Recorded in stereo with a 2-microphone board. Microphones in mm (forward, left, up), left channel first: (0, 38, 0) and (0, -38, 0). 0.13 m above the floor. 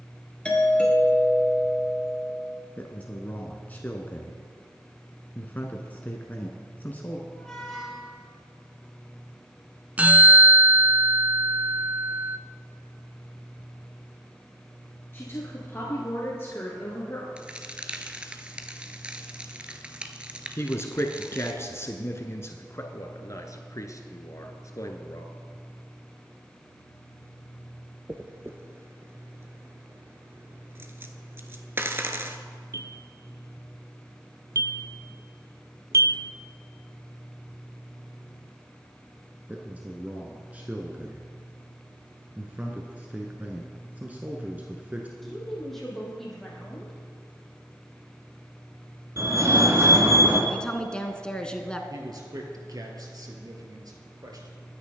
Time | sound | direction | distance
0.5 | a doorbell | 15° left (ahead or behind) | 2.5 m
2.8 | a man speaking | 25° left (ahead or behind) | 1.2 m
7.3 | a squeak | 5° left (ahead or behind) | 2 m
10.0 | a bell | 20° right (ahead or behind) | 0.5 m
15.1 | a woman speaking | 30° left (ahead or behind) | 2.5 m
17.4 | a crack | 15° right (ahead or behind) | 0.9 m
20.6 | a man speaking | 35° left (ahead or behind) | 1.3 m
22.9 | a man speaking | 45° left (ahead or behind) | 1.5 m
28.1 | a dropped coin | 30° right (ahead or behind) | 1.0 m
32.7 | a bell | 45° right (ahead or behind) | 0.6 m
39.5 | a man speaking | 20° right (ahead or behind) | 1.4 m
45.2 | a woman speaking | 5° left (ahead or behind) | 4 m
49.2 | a fire alarm | 40° right (ahead or behind) | 3 m
50.5 | a woman speaking | 10° left (ahead or behind) | 1.1 m
51.9 | a man speaking | 55° right (ahead or behind) | 2.5 m